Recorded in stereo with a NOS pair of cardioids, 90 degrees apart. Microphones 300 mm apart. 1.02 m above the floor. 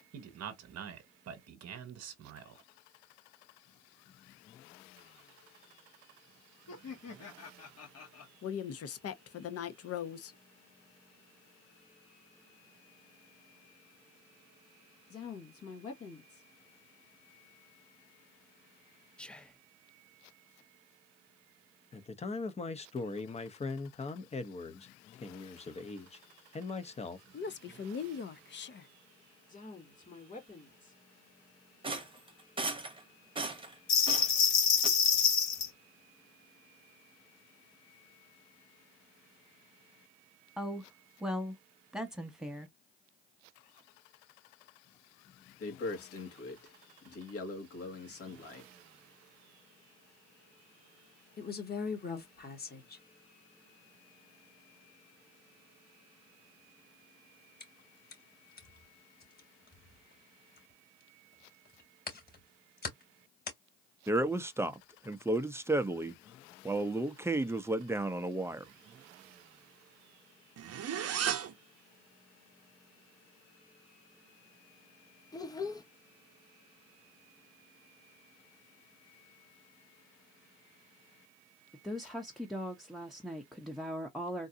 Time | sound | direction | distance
0.1 | a man speaking | 60° right | 1.1 m
6.7 | laughter | 55° left | 1.9 m
8.4 | a woman speaking | 55° left | 0.9 m
15.1 | a woman speaking | 50° left | 1.6 m
19.2 | whispering | 5° left | 0.6 m
21.9 | a man speaking | 20° left | 0.8 m
27.3 | a woman speaking | 40° left | 0.7 m
29.5 | a woman speaking | 25° left | 2.5 m
31.8 | a rattle | 20° right | 1.0 m
33.9 | a bell | 65° left | 1.5 m
40.6 | a woman speaking | straight ahead | 1.3 m
45.6 | a man speaking | 55° left | 1.8 m
51.4 | a woman speaking | 35° left | 1.8 m
57.6 | chewing | 30° left | 2.5 m
64.1 | a man speaking | 10° right | 0.6 m
70.6 | a zipper | 55° right | 0.8 m
75.3 | a child speaking | 15° left | 0.6 m
81.7 | a woman speaking | straight ahead | 0.8 m